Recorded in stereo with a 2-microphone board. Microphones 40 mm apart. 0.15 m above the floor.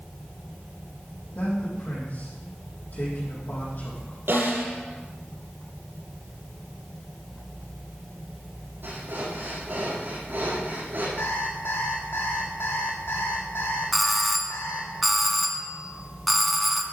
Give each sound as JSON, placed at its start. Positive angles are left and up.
{"t": 1.4, "sound": "a man speaking", "side_deg": 50, "distance_m": 6.5}
{"t": 4.3, "sound": "a snare drum", "side_deg": -75, "distance_m": 5.5}
{"t": 8.8, "sound": "breathing", "side_deg": -60, "distance_m": 6.0}
{"t": 11.2, "sound": "an alarm clock", "side_deg": 75, "distance_m": 3.5}
{"t": 13.9, "sound": "a doorbell", "side_deg": 0, "distance_m": 1.5}